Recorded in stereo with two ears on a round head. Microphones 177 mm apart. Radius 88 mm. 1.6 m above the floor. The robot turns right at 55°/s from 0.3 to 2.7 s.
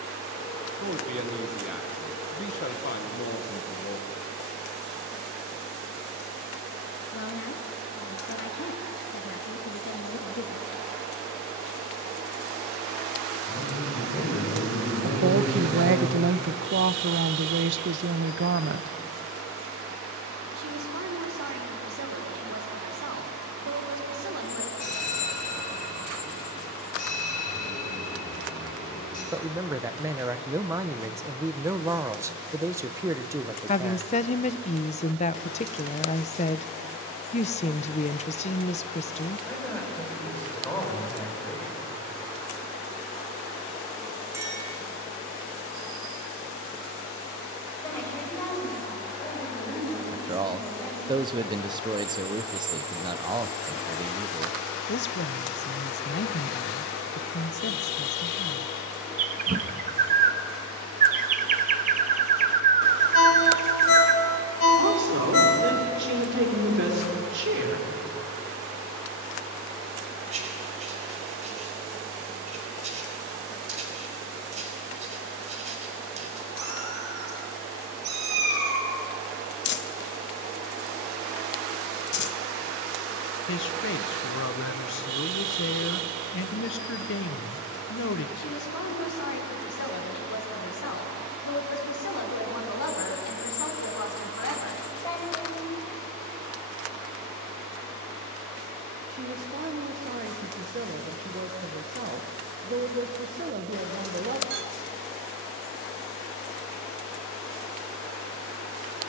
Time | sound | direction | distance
0.8 | a man speaking | 55° right | 1.6 m
7.1 | a woman speaking | 55° left (ahead or behind) | 2.5 m
13.5 | a man speaking | 25° left (ahead or behind) | 9.5 m
15.0 | a woman speaking | 60° right (ahead or behind) | 0.6 m
20.6 | a woman speaking | 75° right (ahead or behind) | 3.5 m
24.8 | a bell | 40° left (ahead or behind) | 8.5 m
29.3 | a man speaking | 15° right (ahead or behind) | 0.9 m
33.7 | a woman speaking | 30° left (ahead or behind) | 0.7 m
39.5 | a man speaking | 10° left (ahead or behind) | 5.5 m
44.3 | a clink | 15° right (ahead or behind) | 5 m
47.8 | a woman speaking | 10° left (ahead or behind) | 9 m
50.1 | a man speaking | 20° right (ahead or behind) | 0.8 m
54.9 | a woman speaking | 55° left (ahead or behind) | 0.7 m
59.2 | a bird | 40° right (ahead or behind) | 1.1 m
63.1 | a ringtone | 75° left (ahead or behind) | 5 m
64.8 | a woman speaking | 60° right (ahead or behind) | 5 m
70.3 | writing | 35° right (ahead or behind) | 4.5 m
76.6 | a cat meowing | 55° right (ahead or behind) | 6.5 m
79.7 | crumpling | 55° left (ahead or behind) | 1.2 m
83.5 | a man speaking | 60° left (ahead or behind) | 1.1 m
88.4 | a woman speaking | 85° left | 4.5 m
95.0 | a child speaking | 15° left (ahead or behind) | 4.5 m
99.1 | a woman speaking | 40° right (ahead or behind) | 1.6 m
104.5 | a clink | 60° right (ahead or behind) | 1.3 m